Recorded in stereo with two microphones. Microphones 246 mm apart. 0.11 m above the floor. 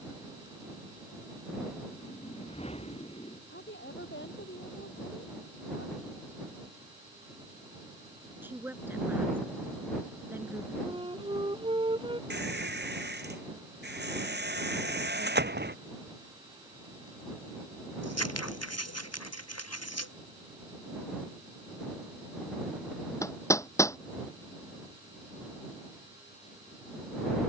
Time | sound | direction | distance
1.9 | a whoosh | 25° left (ahead or behind) | ?
3.5 | a woman speaking | 50° left (ahead or behind) | ?
8.4 | a woman speaking | 10° right (ahead or behind) | ?
10.8 | a flute | 20° right (ahead or behind) | ?
12.3 | a squeak | 45° right (ahead or behind) | ?
18.0 | scissors | 85° left | ?
23.2 | hammering | 10° left (ahead or behind) | ?